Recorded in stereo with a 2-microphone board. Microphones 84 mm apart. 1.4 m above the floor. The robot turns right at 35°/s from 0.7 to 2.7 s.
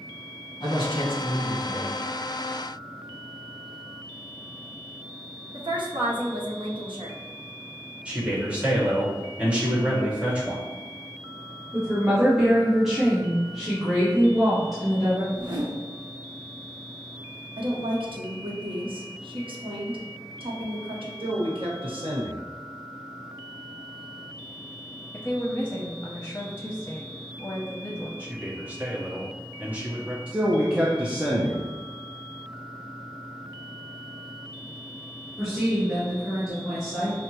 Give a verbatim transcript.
I must chance to meet you today. The first rising was in Lincolnshire. She bade her stay a little, and she would readily fetch one. With her mother bearing her train, she gravely walked in the Devon. I don't like to with these, she explained, tapping the crutch. Still, we kept descending. If they were missing on a Shrub Tuesday, or at the Midland. She bade her stay a little, and she would rest. Still, we kept descending. Proceeding then the current of my sight,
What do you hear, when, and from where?
0.6 s a man speaking: 75° left, 1.6 m; by 2.0 s 115° left, 1.6 m
5.5 s a woman speaking: 65° right (ahead or behind), 0.9 m
8.1 s a man speaking: 15° right (ahead or behind), 1.4 m
11.7 s a woman speaking: centre (ahead or behind), 1.5 m
15.3 s a whoosh: 60° right (ahead or behind), 1.6 m
17.6 s a woman speaking: 75° right (ahead or behind), 0.9 m
21.2 s a man speaking: 85° right, 1.2 m
25.1 s a woman speaking: 25° left (ahead or behind), 0.6 m
28.2 s a man speaking: 20° right (ahead or behind), 1.0 m
30.3 s a man speaking: 15° right (ahead or behind), 0.5 m
35.4 s a woman speaking: centre (ahead or behind), 1.9 m